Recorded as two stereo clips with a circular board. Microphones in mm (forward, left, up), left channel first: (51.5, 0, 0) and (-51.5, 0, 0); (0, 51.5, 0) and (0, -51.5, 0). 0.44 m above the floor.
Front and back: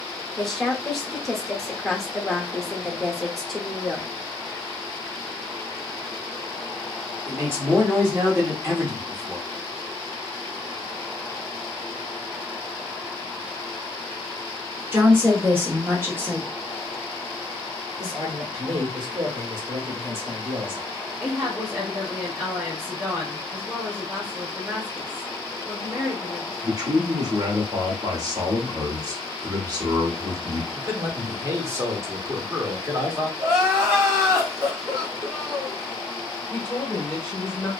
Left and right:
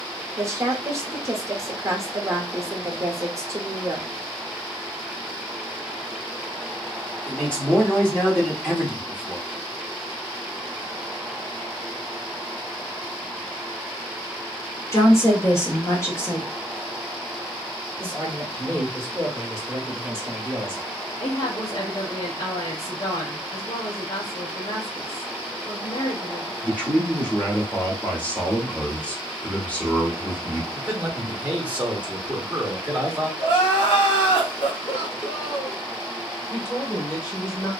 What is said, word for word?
They shout their statistics across the Rockies and the deserts to New York. It makes more noise now than it ever did before. John said this in much excitement. This argument, to me, historically, was directed against idealism. Ahab was evidently an ally of Sidon, as well as a vassal of Damascus, or married him. The treaty was ratified by solemn oaths and observed with weeping. I couldn't let them behave so to a poor girl, could I? I thought. You told him that she was not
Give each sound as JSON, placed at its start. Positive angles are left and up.
{"t": 0.4, "sound": "a woman speaking", "azimuth_deg": -85, "distance_m": 0.9}
{"t": 7.3, "sound": "a man speaking", "azimuth_deg": 155, "distance_m": 1.3}
{"t": 14.9, "sound": "a woman speaking", "azimuth_deg": 130, "distance_m": 0.9}
{"t": 18.0, "sound": "a man speaking", "azimuth_deg": 170, "distance_m": 1.3}
{"t": 21.2, "sound": "a woman speaking", "azimuth_deg": 100, "distance_m": 1.1}
{"t": 26.6, "sound": "a man speaking", "azimuth_deg": 160, "distance_m": 1.1}
{"t": 30.7, "sound": "a man speaking", "azimuth_deg": -150, "distance_m": 0.9}
{"t": 33.4, "sound": "crying", "azimuth_deg": 115, "distance_m": 1.2}
{"t": 36.5, "sound": "a woman speaking", "azimuth_deg": 40, "distance_m": 1.1}